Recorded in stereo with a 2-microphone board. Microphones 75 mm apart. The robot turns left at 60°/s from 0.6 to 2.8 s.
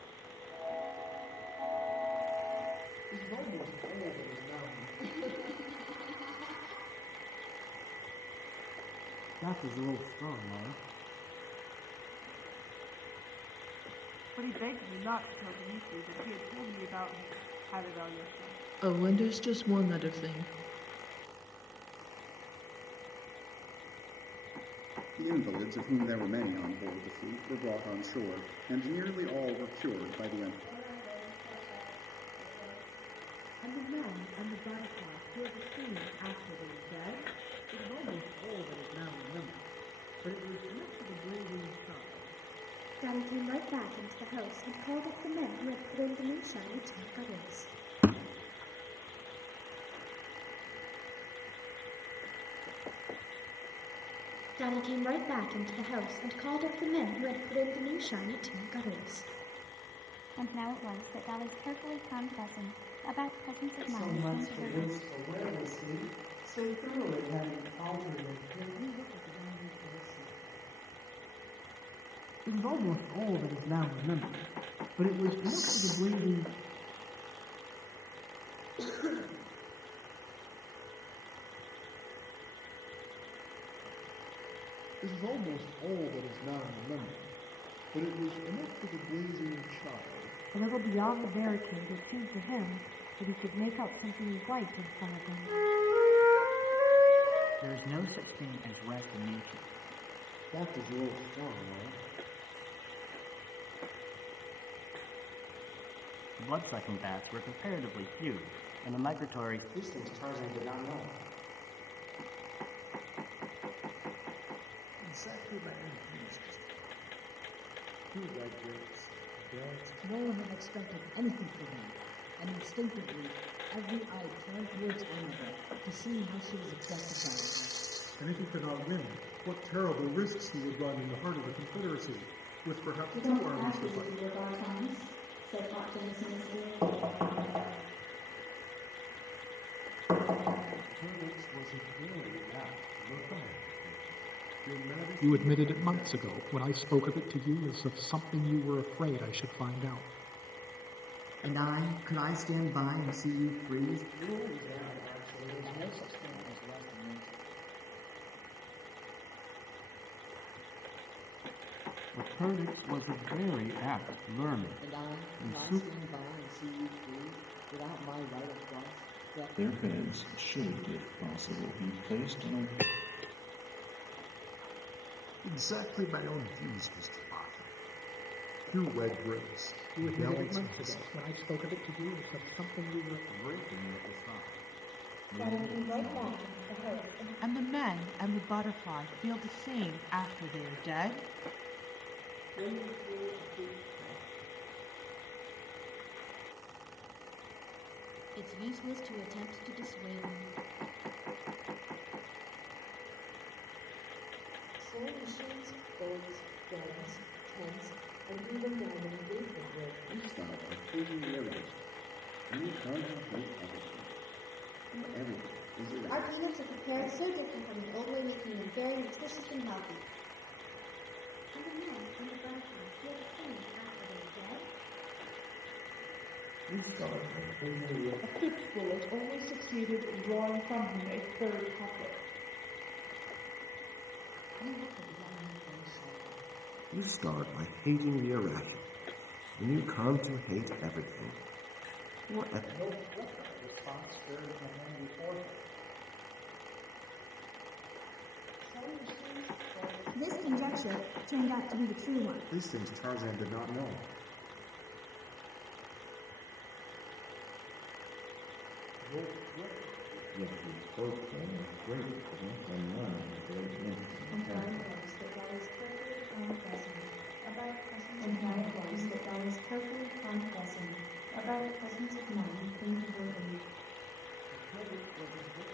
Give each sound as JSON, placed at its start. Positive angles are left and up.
{"t": 3.1, "sound": "a man speaking", "side_deg": 75, "distance_m": 6.0}
{"t": 5.0, "sound": "laughter", "side_deg": -5, "distance_m": 4.5}
{"t": 9.4, "sound": "a man speaking", "side_deg": 45, "distance_m": 1.3}
{"t": 14.4, "sound": "a woman speaking", "side_deg": -30, "distance_m": 1.2}
{"t": 18.8, "sound": "a woman speaking", "side_deg": -5, "distance_m": 1.6}
{"t": 25.2, "sound": "a man speaking", "side_deg": -50, "distance_m": 1.8}
{"t": 30.6, "sound": "a woman speaking", "side_deg": 15, "distance_m": 8.5}
{"t": 33.6, "sound": "a woman speaking", "side_deg": 60, "distance_m": 2.5}
{"t": 37.7, "sound": "a man speaking", "side_deg": 25, "distance_m": 2.5}
{"t": 43.0, "sound": "a woman speaking", "side_deg": -40, "distance_m": 2.5}
{"t": 48.0, "sound": "a thud", "side_deg": -25, "distance_m": 0.5}
{"t": 54.6, "sound": "a woman speaking", "side_deg": -10, "distance_m": 3.5}
{"t": 60.4, "sound": "a woman speaking", "side_deg": 20, "distance_m": 1.0}
{"t": 63.9, "sound": "a woman speaking", "side_deg": 40, "distance_m": 9.0}
{"t": 68.8, "sound": "a woman speaking", "side_deg": 60, "distance_m": 4.5}
{"t": 72.5, "sound": "a man speaking", "side_deg": -15, "distance_m": 1.7}
{"t": 75.5, "sound": "a hiss", "side_deg": 55, "distance_m": 1.8}
{"t": 78.8, "sound": "a cough", "side_deg": 65, "distance_m": 9.0}
{"t": 85.0, "sound": "a man speaking", "side_deg": -5, "distance_m": 3.5}
{"t": 90.5, "sound": "a woman speaking", "side_deg": 30, "distance_m": 1.3}
{"t": 95.5, "sound": "a flute", "side_deg": -40, "distance_m": 9.5}
{"t": 97.6, "sound": "a man speaking", "side_deg": -20, "distance_m": 1.1}
{"t": 100.5, "sound": "a man speaking", "side_deg": 70, "distance_m": 3.5}
{"t": 106.4, "sound": "a man speaking", "side_deg": 25, "distance_m": 1.0}
{"t": 109.7, "sound": "a man speaking", "side_deg": 10, "distance_m": 7.0}
{"t": 115.0, "sound": "a man speaking", "side_deg": -40, "distance_m": 3.5}
{"t": 120.0, "sound": "a man speaking", "side_deg": -55, "distance_m": 1.9}
{"t": 126.8, "sound": "a dropped coin", "side_deg": -60, "distance_m": 6.0}
{"t": 128.2, "sound": "a man speaking", "side_deg": 55, "distance_m": 2.0}
{"t": 133.1, "sound": "a woman speaking", "side_deg": 55, "distance_m": 6.5}
{"t": 136.8, "sound": "knocking", "side_deg": -45, "distance_m": 3.5}
{"t": 140.7, "sound": "a man speaking", "side_deg": 60, "distance_m": 7.5}
{"t": 143.3, "sound": "a man speaking", "side_deg": 35, "distance_m": 3.0}
{"t": 145.2, "sound": "a man speaking", "side_deg": -15, "distance_m": 1.2}
{"t": 151.4, "sound": "a man speaking", "side_deg": -50, "distance_m": 2.5}
{"t": 154.1, "sound": "a man speaking", "side_deg": 85, "distance_m": 9.5}
{"t": 155.5, "sound": "a man speaking", "side_deg": 70, "distance_m": 5.5}
{"t": 162.1, "sound": "a man speaking", "side_deg": 20, "distance_m": 1.1}
{"t": 164.8, "sound": "a man speaking", "side_deg": 55, "distance_m": 4.5}
{"t": 169.6, "sound": "a man speaking", "side_deg": 35, "distance_m": 3.5}
{"t": 172.8, "sound": "a bell", "side_deg": -20, "distance_m": 0.6}
{"t": 175.4, "sound": "a man speaking", "side_deg": 45, "distance_m": 1.7}
{"t": 180.0, "sound": "a man speaking", "side_deg": 15, "distance_m": 2.0}
{"t": 183.3, "sound": "a man speaking", "side_deg": 45, "distance_m": 2.0}
{"t": 185.4, "sound": "a woman speaking", "side_deg": 30, "distance_m": 6.0}
{"t": 187.4, "sound": "a woman speaking", "side_deg": 10, "distance_m": 1.0}
{"t": 192.6, "sound": "a woman speaking", "side_deg": -25, "distance_m": 4.0}
{"t": 198.4, "sound": "a woman speaking", "side_deg": -5, "distance_m": 1.5}
{"t": 204.8, "sound": "a woman speaking", "side_deg": -55, "distance_m": 5.0}
{"t": 210.1, "sound": "a man speaking", "side_deg": 15, "distance_m": 3.0}
{"t": 216.1, "sound": "a woman speaking", "side_deg": 65, "distance_m": 5.0}
{"t": 221.5, "sound": "a woman speaking", "side_deg": 50, "distance_m": 3.5}
{"t": 226.7, "sound": "a man speaking", "side_deg": -35, "distance_m": 7.5}
{"t": 228.2, "sound": "a woman speaking", "side_deg": -15, "distance_m": 4.5}
{"t": 234.6, "sound": "a woman speaking", "side_deg": -60, "distance_m": 6.0}
{"t": 236.9, "sound": "a man speaking", "side_deg": -35, "distance_m": 1.7}
{"t": 242.7, "sound": "a man speaking", "side_deg": -20, "distance_m": 8.0}
{"t": 248.6, "sound": "a woman speaking", "side_deg": 80, "distance_m": 7.5}
{"t": 250.2, "sound": "a woman speaking", "side_deg": -45, "distance_m": 1.9}
{"t": 252.5, "sound": "a man speaking", "side_deg": 60, "distance_m": 3.0}
{"t": 259.0, "sound": "a man speaking", "side_deg": -25, "distance_m": 8.0}
{"t": 260.3, "sound": "a man speaking", "side_deg": -35, "distance_m": 4.0}
{"t": 264.3, "sound": "a woman speaking", "side_deg": 0, "distance_m": 9.0}
{"t": 268.2, "sound": "a woman speaking", "side_deg": 40, "distance_m": 8.0}
{"t": 274.5, "sound": "a man speaking", "side_deg": -30, "distance_m": 7.5}